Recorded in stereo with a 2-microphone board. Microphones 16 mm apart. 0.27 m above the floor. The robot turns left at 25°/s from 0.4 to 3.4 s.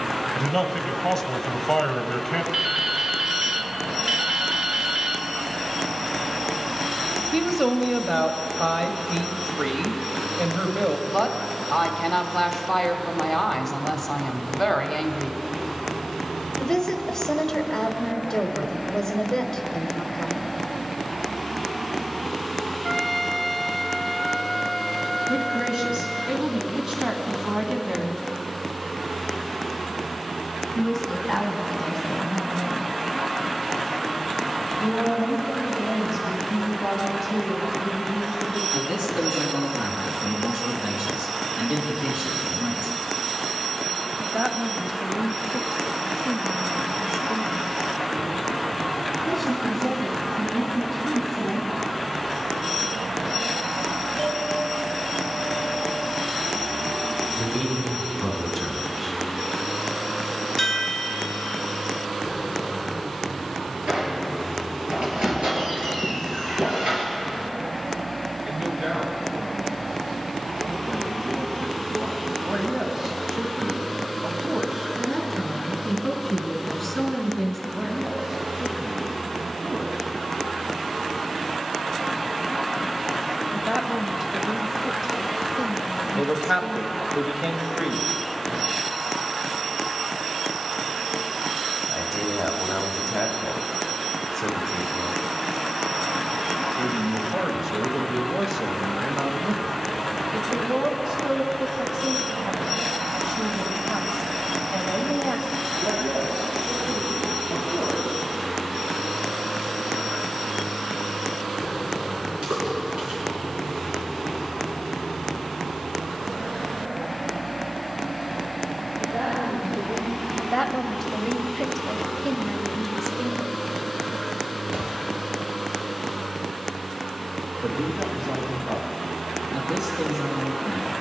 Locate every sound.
0.3 s a man speaking: 135° left, 1.1 m; by 2.4 s 80° left, 1.1 m
2.5 s dripping: 35° right (ahead or behind), 0.8 m; by 5.3 s 55° right (ahead or behind), 0.8 m
7.3 s a woman speaking: 10° right (ahead or behind), 1.0 m
11.1 s a woman speaking: 10° left (ahead or behind), 1.0 m
16.6 s a woman speaking: 20° left (ahead or behind), 1.0 m
22.8 s a trumpet: 5° left (ahead or behind), 0.5 m
25.3 s a woman speaking: 35° right (ahead or behind), 2 m
30.8 s a woman speaking: 10° left (ahead or behind), 2 m
34.8 s a woman speaking: 20° right (ahead or behind), 1.9 m
38.7 s a man speaking: 50° right (ahead or behind), 3.5 m
44.2 s a woman speaking: 25° right (ahead or behind), 1.2 m
49.2 s a woman speaking: centre (ahead or behind), 5 m
54.2 s a clink: 60° right (ahead or behind), 3.5 m
57.4 s a man speaking: 10° right (ahead or behind), 3 m
60.6 s a chime: centre (ahead or behind), 1.9 m
63.9 s a squeak: 75° right (ahead or behind), 3.5 m
68.4 s a man speaking: 60° right (ahead or behind), 5 m
72.4 s a man speaking: 25° right (ahead or behind), 1.7 m
75.0 s a woman speaking: 5° left (ahead or behind), 3.5 m
77.7 s a man speaking: 40° right (ahead or behind), 2 m
83.5 s a woman speaking: 15° right (ahead or behind), 0.9 m
86.1 s a man speaking: 30° right (ahead or behind), 1.2 m
91.9 s a man speaking: 15° left (ahead or behind), 1.1 m
96.8 s a man speaking: 25° right (ahead or behind), 1.0 m
100.3 s a woman speaking: 35° right (ahead or behind), 1.6 m
105.8 s a man speaking: 65° right (ahead or behind), 5.5 m
112.4 s a splash: 70° right (ahead or behind), 4 m
119.0 s a woman speaking: 70° right (ahead or behind), 6 m
120.4 s a woman speaking: 5° left (ahead or behind), 1.0 m
124.7 s a gunshot: 85° right, 2 m
127.6 s a man speaking: 30° right (ahead or behind), 1.8 m
129.5 s a man speaking: 35° right (ahead or behind), 3 m